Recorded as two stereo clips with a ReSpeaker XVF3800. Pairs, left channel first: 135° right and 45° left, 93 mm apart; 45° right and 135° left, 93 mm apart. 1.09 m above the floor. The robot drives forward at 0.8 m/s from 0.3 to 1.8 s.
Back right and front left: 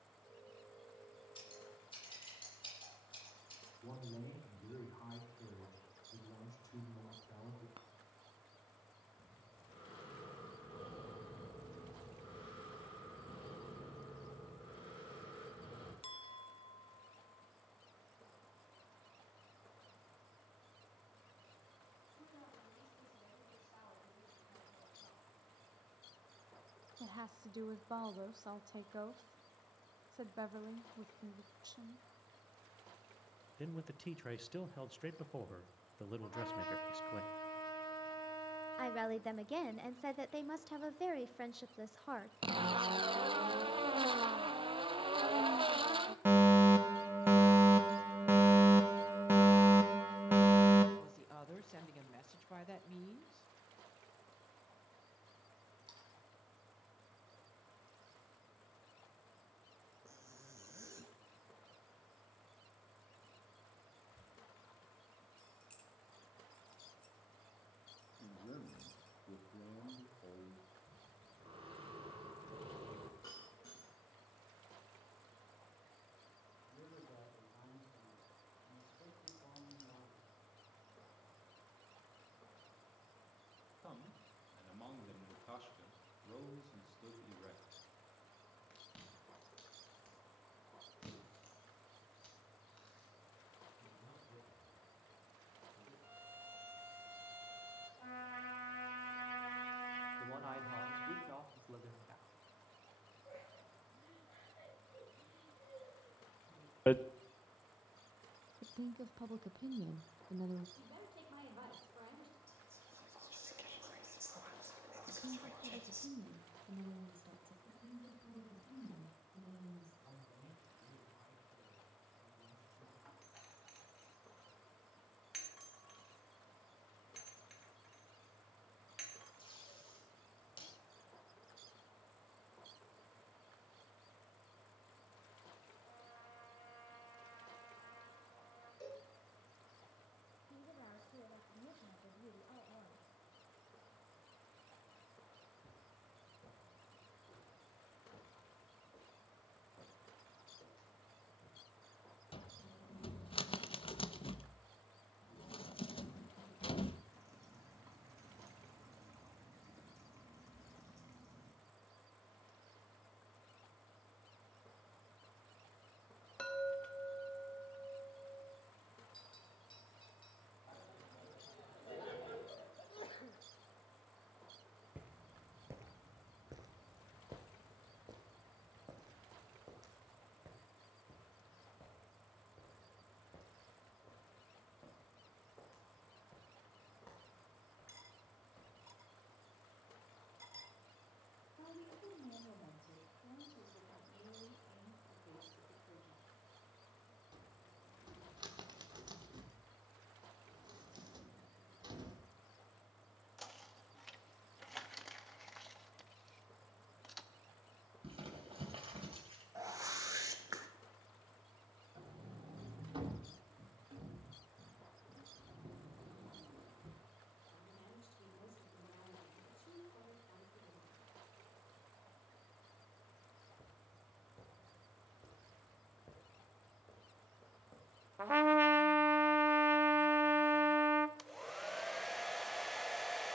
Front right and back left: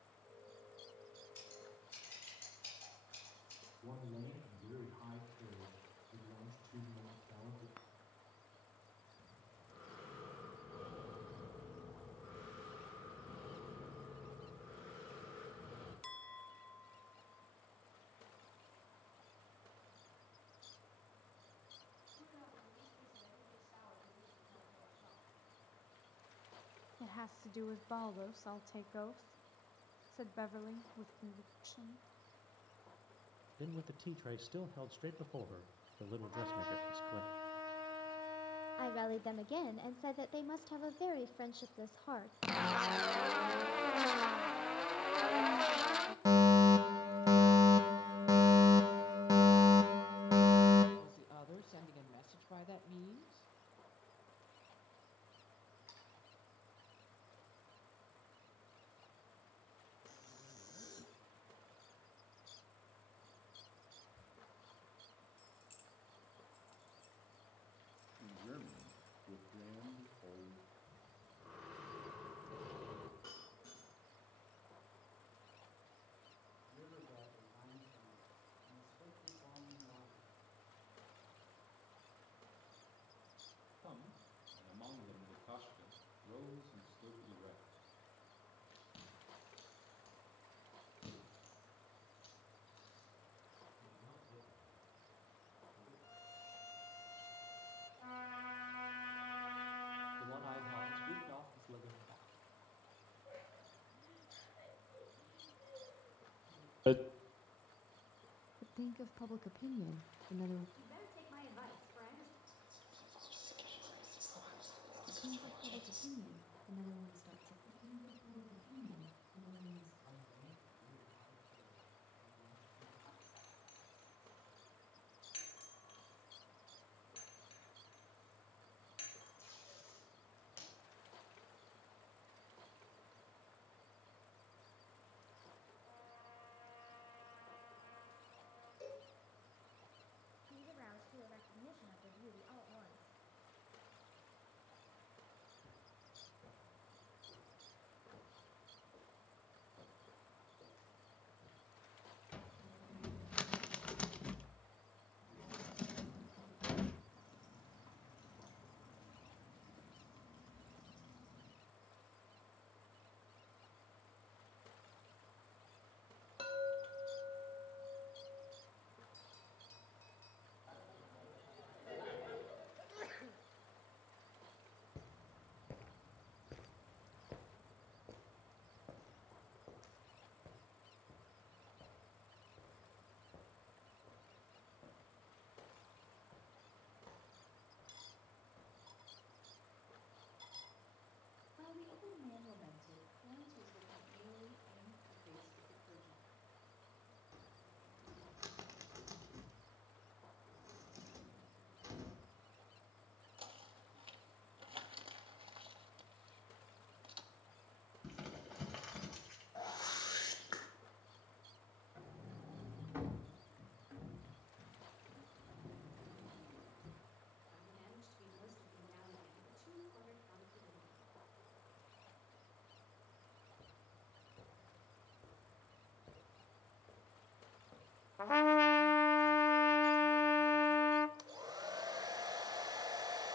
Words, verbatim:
One lane and very high curve belongs to the municipality. It has to do with Baldos, I'll take oath, said Beverly with conviction. Then with the tea tray still held straight before her, the little dressmaker exclaimed. I rallied them again and said that they must have a very friendshipless heart. Was the other sending a message by that means? Some, and among them Lukashka, rose and stood erect. The one-eyed Hans whipped off his leather cap. But, but think of public opinion. Another. You better take my advice, friend. Think of public opinion. Another one starts to think of public opinion. Another one is one lane, really high curve. He's aroused to a recognition of their beauty all at once. While the old man lamented, Hans was looking eerily in the face of the curtain. I managed to be most of them around me, but too far out of the way.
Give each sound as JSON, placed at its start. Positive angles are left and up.
{"t": 1.4, "sound": "scissors", "azimuth_deg": -105, "distance_m": 8.0}
{"t": 3.8, "sound": "a man speaking", "azimuth_deg": 175, "distance_m": 3.5}
{"t": 7.8, "sound": "a chime", "azimuth_deg": 35, "distance_m": 1.1}
{"t": 9.2, "sound": "breathing", "azimuth_deg": -105, "distance_m": 7.0}
{"t": 16.0, "sound": "a clink", "azimuth_deg": -125, "distance_m": 0.5}
{"t": 22.1, "sound": "a woman speaking", "azimuth_deg": -95, "distance_m": 6.5}
{"t": 27.0, "sound": "a woman speaking", "azimuth_deg": 5, "distance_m": 0.6}
{"t": 33.6, "sound": "a man speaking", "azimuth_deg": 140, "distance_m": 0.7}
{"t": 36.2, "sound": "a trumpet", "azimuth_deg": -175, "distance_m": 3.5}
{"t": 38.8, "sound": "a woman speaking", "azimuth_deg": -40, "distance_m": 0.5}
{"t": 42.4, "sound": "a zipper", "azimuth_deg": 50, "distance_m": 0.6}
{"t": 46.2, "sound": "a fire alarm", "azimuth_deg": 100, "distance_m": 1.4}
{"t": 51.0, "sound": "a woman speaking", "azimuth_deg": -55, "distance_m": 1.0}
{"t": 55.9, "sound": "a splash", "azimuth_deg": 70, "distance_m": 3.0}
{"t": 60.0, "sound": "a zipper", "azimuth_deg": -10, "distance_m": 1.5}
{"t": 64.1, "sound": "a squeak", "azimuth_deg": -60, "distance_m": 6.0}
{"t": 65.4, "sound": "keys jangling", "azimuth_deg": -55, "distance_m": 1.6}
{"t": 68.2, "sound": "a man speaking", "azimuth_deg": -130, "distance_m": 1.6}
{"t": 70.9, "sound": "breathing", "azimuth_deg": 50, "distance_m": 3.0}
{"t": 73.2, "sound": "breaking glass", "azimuth_deg": -90, "distance_m": 8.5}
{"t": 76.7, "sound": "a man speaking", "azimuth_deg": -110, "distance_m": 5.5}
{"t": 79.3, "sound": "a clink", "azimuth_deg": -155, "distance_m": 1.1}
{"t": 83.8, "sound": "a man speaking", "azimuth_deg": 135, "distance_m": 2.0}
{"t": 88.7, "sound": "chewing", "azimuth_deg": -60, "distance_m": 4.5}
{"t": 93.8, "sound": "a man speaking", "azimuth_deg": -95, "distance_m": 9.0}
{"t": 96.0, "sound": "a violin", "azimuth_deg": -10, "distance_m": 1.0}
{"t": 98.0, "sound": "a trumpet", "azimuth_deg": -85, "distance_m": 9.0}
{"t": 100.2, "sound": "a man speaking", "azimuth_deg": 115, "distance_m": 2.0}
{"t": 103.2, "sound": "laughter", "azimuth_deg": -90, "distance_m": 7.0}
{"t": 106.9, "sound": "hammering", "azimuth_deg": 155, "distance_m": 0.6}
{"t": 108.6, "sound": "a woman speaking", "azimuth_deg": 10, "distance_m": 0.5}
{"t": 110.8, "sound": "a woman speaking", "azimuth_deg": 20, "distance_m": 3.5}
{"t": 112.5, "sound": "whispering", "azimuth_deg": 105, "distance_m": 2.0}
{"t": 115.1, "sound": "a woman speaking", "azimuth_deg": 55, "distance_m": 1.8}
{"t": 117.7, "sound": "a woman speaking", "azimuth_deg": -60, "distance_m": 6.5}
{"t": 120.0, "sound": "a man speaking", "azimuth_deg": -80, "distance_m": 6.5}
{"t": 123.0, "sound": "a doorbell", "azimuth_deg": -45, "distance_m": 4.0}
{"t": 129.4, "sound": "tape being pulled", "azimuth_deg": -110, "distance_m": 4.0}
{"t": 135.8, "sound": "a trumpet", "azimuth_deg": -75, "distance_m": 5.5}
{"t": 138.8, "sound": "a cowbell", "azimuth_deg": -90, "distance_m": 6.0}
{"t": 140.5, "sound": "a woman speaking", "azimuth_deg": -135, "distance_m": 1.5}
{"t": 145.6, "sound": "footsteps", "azimuth_deg": -95, "distance_m": 7.5}
{"t": 152.3, "sound": "a cupboard door", "azimuth_deg": -120, "distance_m": 0.5}
{"t": 157.1, "sound": "dripping", "azimuth_deg": -15, "distance_m": 2.5}
{"t": 160.5, "sound": "a splash", "azimuth_deg": -130, "distance_m": 4.0}
{"t": 166.4, "sound": "a chime", "azimuth_deg": 145, "distance_m": 1.3}
{"t": 169.1, "sound": "a bell", "azimuth_deg": -110, "distance_m": 2.5}
{"t": 170.7, "sound": "laughter", "azimuth_deg": -115, "distance_m": 7.0}
{"t": 172.8, "sound": "a sneeze", "azimuth_deg": -140, "distance_m": 1.4}
{"t": 174.9, "sound": "footsteps", "azimuth_deg": -25, "distance_m": 1.4}
{"t": 181.1, "sound": "footsteps", "azimuth_deg": -110, "distance_m": 4.0}
{"t": 187.9, "sound": "cutlery clinking", "azimuth_deg": 105, "distance_m": 1.0}
{"t": 191.6, "sound": "a woman speaking", "azimuth_deg": -140, "distance_m": 2.0}
{"t": 197.3, "sound": "a cupboard door", "azimuth_deg": 80, "distance_m": 1.6}
{"t": 203.4, "sound": "knocking", "azimuth_deg": 135, "distance_m": 0.9}
{"t": 208.0, "sound": "crumpling", "azimuth_deg": 45, "distance_m": 3.5}
{"t": 209.6, "sound": "a whoosh", "azimuth_deg": -5, "distance_m": 1.8}
{"t": 211.9, "sound": "a sliding door", "azimuth_deg": 70, "distance_m": 1.8}
{"t": 217.5, "sound": "a woman speaking", "azimuth_deg": -135, "distance_m": 4.0}
{"t": 223.6, "sound": "footsteps", "azimuth_deg": -65, "distance_m": 3.5}
{"t": 228.2, "sound": "a trumpet", "azimuth_deg": -5, "distance_m": 0.6}
{"t": 231.2, "sound": "a hair dryer", "azimuth_deg": 135, "distance_m": 0.6}